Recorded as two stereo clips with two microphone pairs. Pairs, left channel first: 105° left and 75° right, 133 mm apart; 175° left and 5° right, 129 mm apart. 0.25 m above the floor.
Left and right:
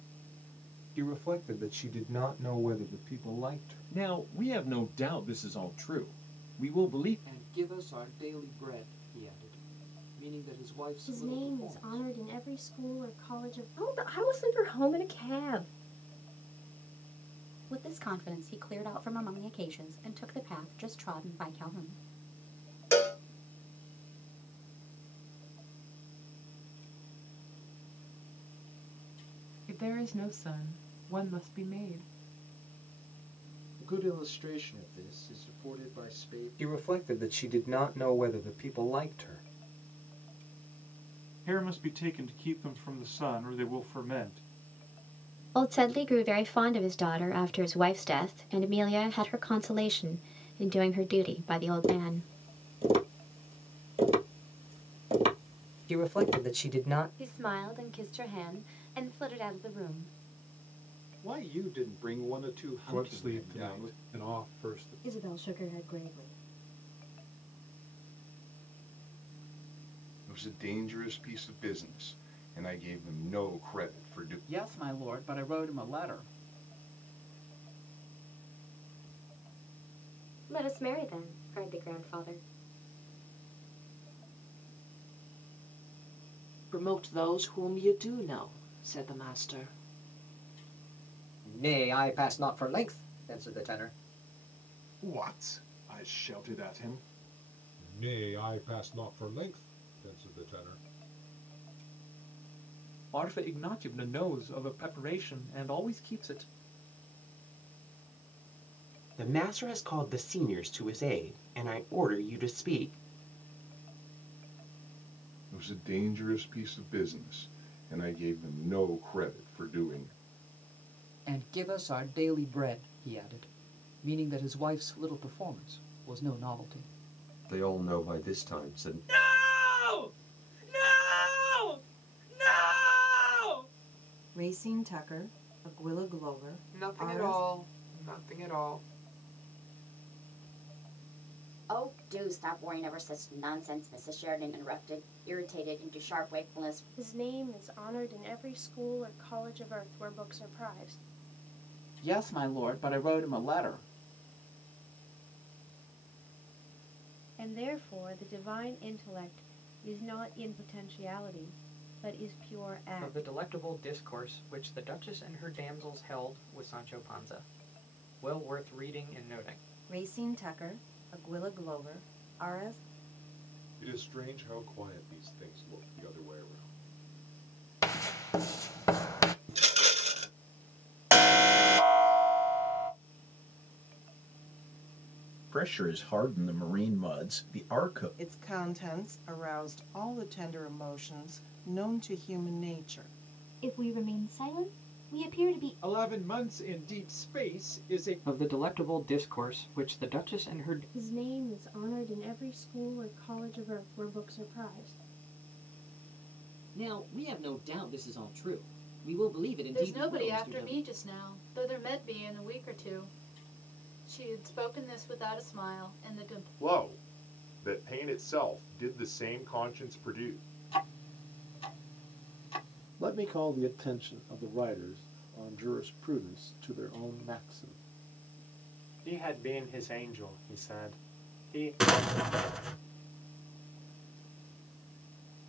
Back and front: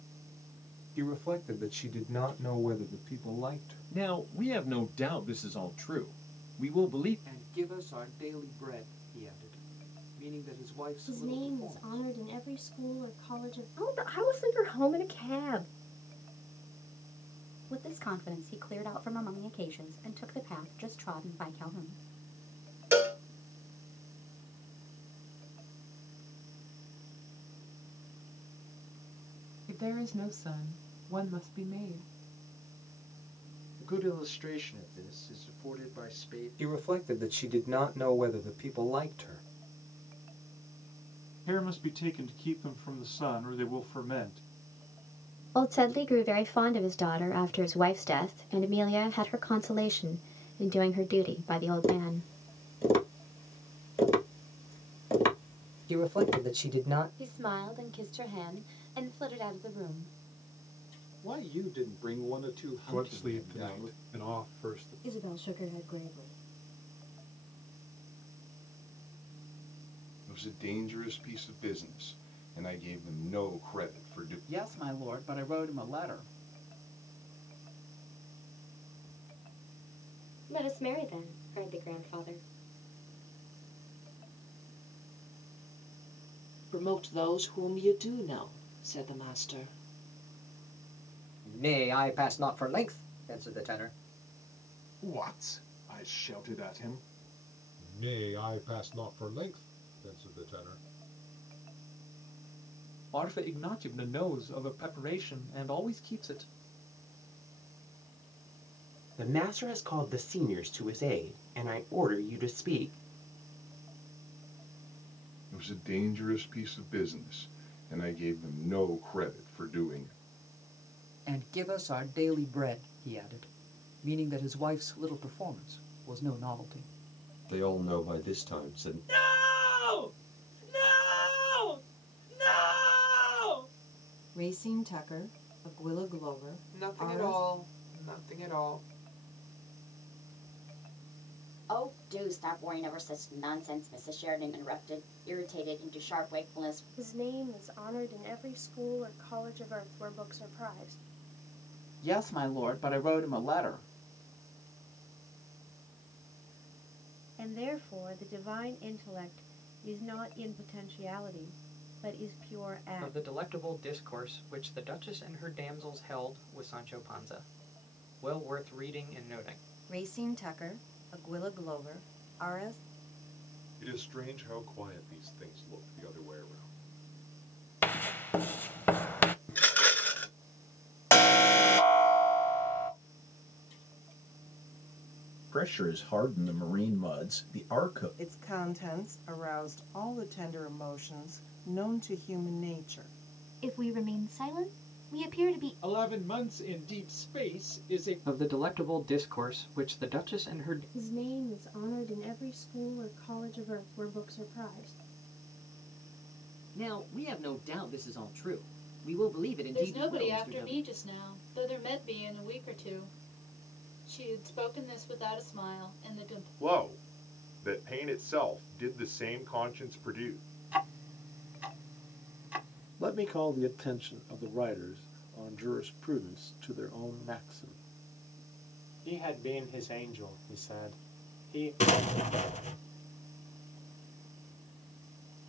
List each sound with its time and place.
1.0 s a man speaking: 20° right, 1.1 m; by 3.8 s 140° right, 2 m
3.9 s a man speaking: 120° left, 0.9 m
7.2 s a woman speaking: 75° right, 1.9 m
11.1 s a woman speaking: 155° left, 2 m
13.8 s a woman speaking: 125° left, 1.0 m
17.7 s a woman speaking: 145° right, 1.1 m
22.9 s a cowbell: 50° left, 1.1 m
29.7 s a woman speaking: straight ahead, 1.7 m
33.8 s a man speaking: 95° right, 2 m
36.6 s a man speaking: 50° left, 1.5 m
41.5 s a man speaking: 145° right, 2.5 m
45.5 s a woman speaking: 165° right, 1.0 m
51.8 s tapping: 115° right, 1.9 m
55.9 s a man speaking: 15° left, 1.1 m
57.2 s a woman speaking: straight ahead, 1.1 m
61.2 s a man speaking: 145° right, 2 m
62.9 s a man speaking: 110° right, 1.2 m
65.0 s a woman speaking: 155° left, 1.8 m
70.3 s a man speaking: 170° right, 2.5 m
74.5 s a woman speaking: 15° right, 0.9 m
80.5 s a woman speaking: 175° left, 1.9 m
86.7 s a woman speaking: 175° right, 1.8 m
91.5 s a man speaking: 135° left, 1.5 m
95.0 s a man speaking: 130° right, 1.5 m
97.8 s a man speaking: 45° right, 1.9 m
103.1 s a man speaking: 155° left, 1.3 m
109.2 s a woman speaking: 10° left, 1.2 m
115.5 s a man speaking: 110° right, 1.7 m
121.3 s a woman speaking: 45° right, 1.1 m
127.5 s a man speaking: 160° left, 2.0 m
129.1 s a scream: 165° right, 1.6 m
134.3 s a woman speaking: 140° right, 2 m
136.7 s a woman speaking: 175° right, 2 m
141.7 s a woman speaking: 130° right, 2.5 m
147.0 s a woman speaking: 5° right, 1.0 m
152.0 s a woman speaking: 140° left, 1.3 m
157.4 s a woman speaking: 45° left, 1.0 m
163.0 s a man speaking: 65° left, 1.5 m
169.9 s a woman speaking: 110° right, 0.9 m
173.8 s a man speaking: 90° right, 2.0 m
177.8 s writing: 125° left, 0.5 m
179.5 s a rattle: 105° right, 0.6 m
181.1 s an alarm: 125° right, 1.7 m
185.5 s a man speaking: 160° right, 1.3 m
188.2 s a woman speaking: straight behind, 1.0 m
193.6 s a woman speaking: 75° left, 1.8 m
195.8 s a woman speaking: 170° left, 1.8 m
198.2 s a man speaking: 45° left, 1.4 m
200.9 s a woman speaking: 140° right, 1.8 m
206.8 s a man speaking: 110° right, 2 m
209.7 s a woman speaking: 170° left, 2 m
216.6 s a man speaking: 65° left, 1.3 m
220.7 s ticking: 70° left, 0.9 m
223.0 s a man speaking: 90° right, 1.6 m
229.1 s a man speaking: 175° left, 2 m
231.8 s an explosion: 160° right, 0.7 m